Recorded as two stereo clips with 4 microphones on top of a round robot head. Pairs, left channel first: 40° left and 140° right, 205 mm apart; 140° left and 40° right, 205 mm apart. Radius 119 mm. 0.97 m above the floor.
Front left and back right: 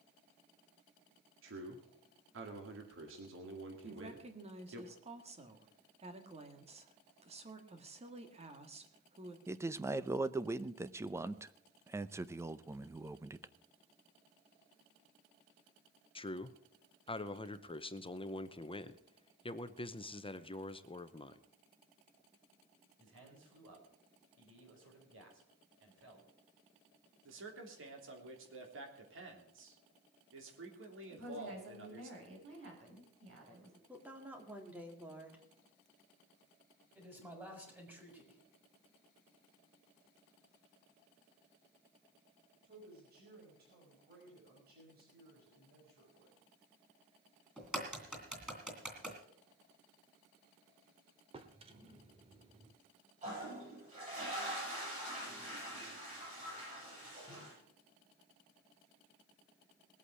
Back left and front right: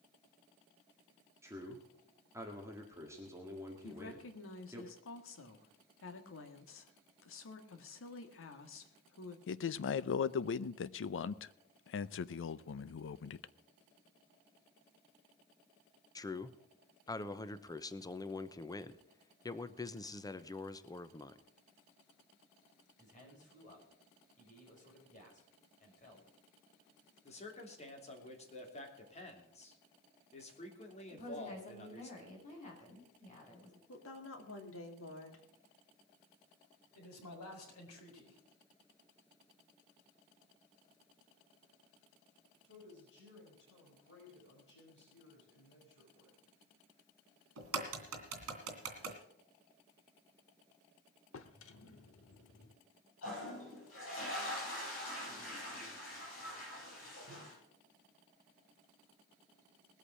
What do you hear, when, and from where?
1.4 s a man speaking: 115° right, 1.9 m
3.8 s a woman speaking: 160° left, 1.9 m
9.5 s a man speaking: 140° left, 0.6 m
16.1 s a man speaking: 85° left, 0.9 m
23.0 s a man speaking: 165° right, 6.5 m
27.2 s a man speaking: 160° right, 3 m
31.1 s a woman speaking: 165° right, 7 m
33.9 s a woman speaking: 135° left, 3 m
37.0 s a man speaking: 135° left, 4.5 m
42.6 s a woman speaking: 175° left, 5 m
47.6 s a crack: 55° right, 2.5 m
51.3 s a drawer: 155° left, 1.0 m
53.2 s a toilet flushing: 165° left, 10 m